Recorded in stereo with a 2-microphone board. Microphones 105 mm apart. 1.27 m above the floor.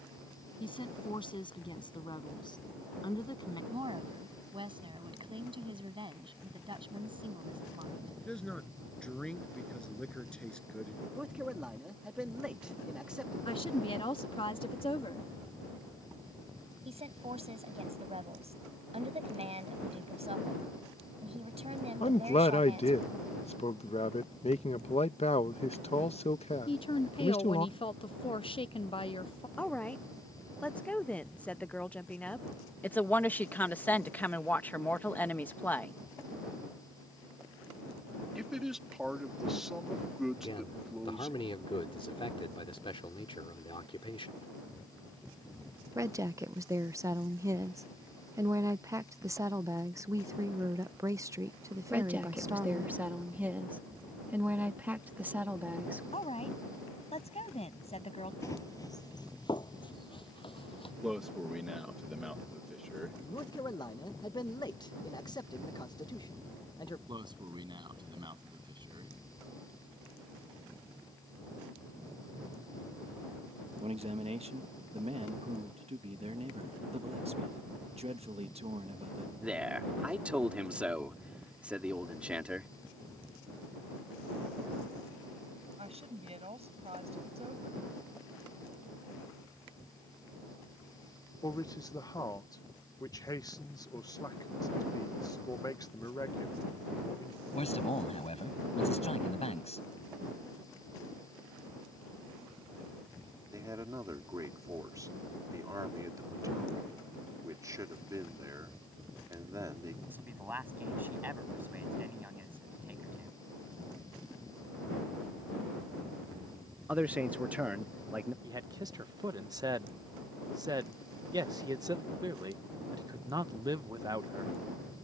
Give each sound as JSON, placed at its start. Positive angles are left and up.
{"t": 0.6, "sound": "a woman speaking", "side_deg": 50}
{"t": 3.7, "sound": "a woman speaking", "side_deg": -50}
{"t": 8.2, "sound": "a man speaking", "side_deg": 10}
{"t": 11.1, "sound": "a man speaking", "side_deg": -10}
{"t": 13.4, "sound": "a woman speaking", "side_deg": 55}
{"t": 16.9, "sound": "a woman speaking", "side_deg": -75}
{"t": 22.0, "sound": "a man speaking", "side_deg": 80}
{"t": 26.7, "sound": "a woman speaking", "side_deg": 55}
{"t": 29.6, "sound": "a woman speaking", "side_deg": 15}
{"t": 32.8, "sound": "a woman speaking", "side_deg": 15}
{"t": 38.4, "sound": "a man speaking", "side_deg": -5}
{"t": 40.4, "sound": "a man speaking", "side_deg": 60}
{"t": 46.0, "sound": "a woman speaking", "side_deg": -30}
{"t": 51.9, "sound": "a woman speaking", "side_deg": -15}
{"t": 56.1, "sound": "a woman speaking", "side_deg": 80}
{"t": 58.4, "sound": "running footsteps", "side_deg": 30}
{"t": 61.0, "sound": "a man speaking", "side_deg": -5}
{"t": 63.2, "sound": "a man speaking", "side_deg": 40}
{"t": 67.1, "sound": "a man speaking", "side_deg": -45}
{"t": 73.8, "sound": "a man speaking", "side_deg": -80}
{"t": 79.4, "sound": "a man speaking", "side_deg": -10}
{"t": 85.8, "sound": "a woman speaking", "side_deg": -75}
{"t": 91.4, "sound": "a man speaking", "side_deg": 35}
{"t": 97.5, "sound": "a man speaking", "side_deg": 80}
{"t": 103.5, "sound": "a man speaking", "side_deg": -35}
{"t": 110.1, "sound": "a man speaking", "side_deg": -20}
{"t": 116.9, "sound": "a man speaking", "side_deg": -15}
{"t": 118.4, "sound": "a man speaking", "side_deg": -40}